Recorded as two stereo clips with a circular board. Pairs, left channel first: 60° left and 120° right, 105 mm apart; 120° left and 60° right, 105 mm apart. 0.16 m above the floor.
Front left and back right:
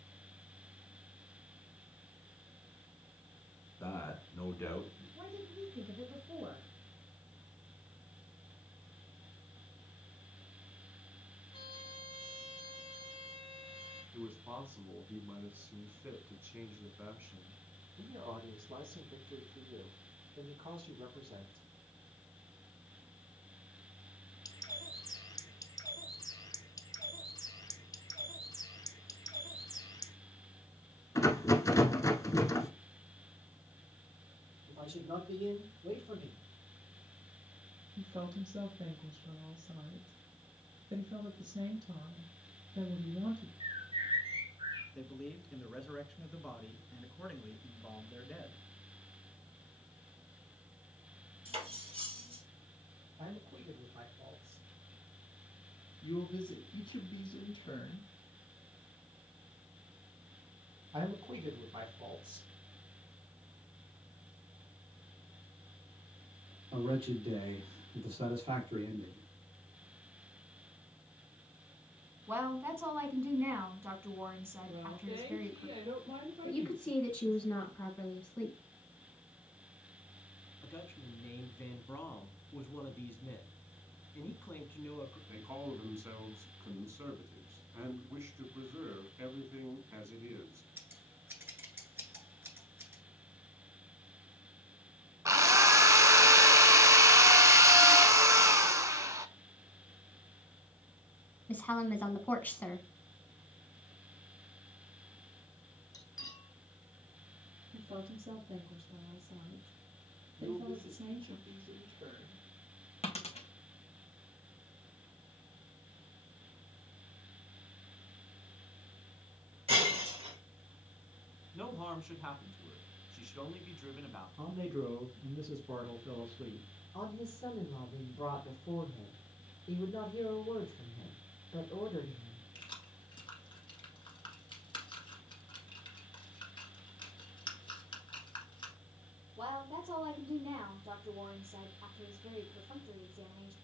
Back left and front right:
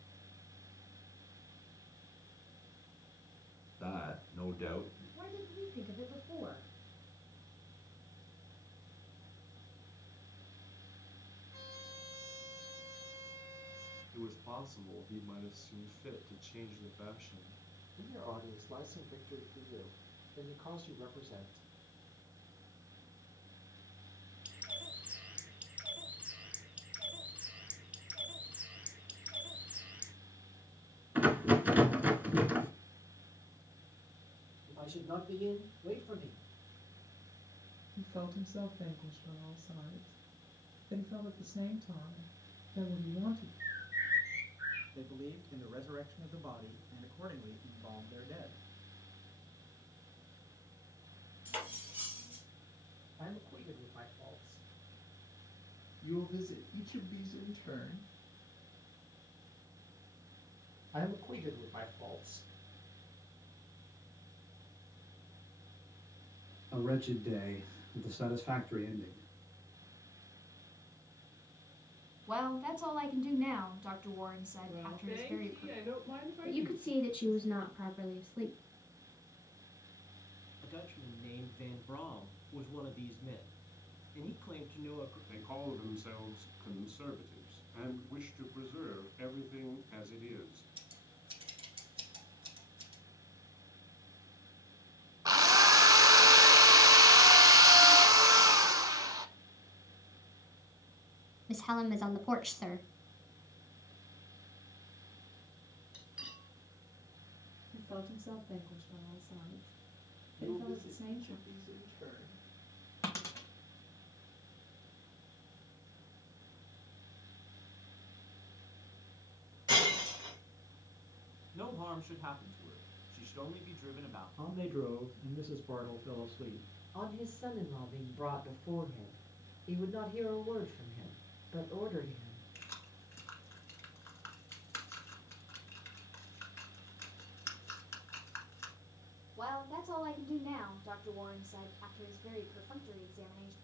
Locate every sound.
3.8 s a man speaking: 50° left, 1.8 m; by 5.0 s 105° left, 1.9 m
5.2 s a woman speaking: 125° right, 1.1 m
11.5 s a trumpet: 115° right, 2 m
14.1 s a man speaking: 150° right, 1.6 m
18.0 s a man speaking: 95° right, 4 m
24.4 s a bird: 15° left, 0.6 m
31.1 s a rattle: 10° left, 0.8 m
34.7 s a man speaking: 125° right, 5 m
38.0 s a woman speaking: 85° right, 2.5 m
43.6 s a bird: 115° right, 3 m
45.0 s a man speaking: 20° right, 1.6 m
51.5 s cutlery clinking: 130° right, 2.5 m
53.2 s a man speaking: 115° right, 3.5 m
56.0 s a man speaking: 85° left, 2.5 m
60.9 s a man speaking: 85° right, 3.5 m
66.7 s a man speaking: 120° right, 3 m
72.3 s a woman speaking: 125° right, 1.5 m
74.7 s a woman speaking: 125° right, 3.5 m
76.4 s a woman speaking: 5° left, 1.9 m
80.6 s a man speaking: 90° left, 1.4 m
85.3 s a man speaking: 125° right, 1.5 m
90.8 s scissors: 55° right, 1.3 m
95.2 s a drill: 80° right, 0.5 m
101.5 s a woman speaking: 35° left, 1.0 m
105.9 s cutlery clinking: 20° left, 1.2 m
107.7 s a woman speaking: 130° right, 4.5 m
110.4 s a man speaking: 95° right, 3 m
113.0 s a dropped coin: 60° left, 1.1 m
119.7 s breaking glass: 100° right, 4 m
121.5 s a man speaking: 45° right, 1.3 m
124.4 s a man speaking: 105° right, 1.6 m
126.9 s a woman speaking: 30° left, 2 m
132.6 s keys jangling: 65° left, 1.5 m
139.4 s a woman speaking: 100° right, 4.5 m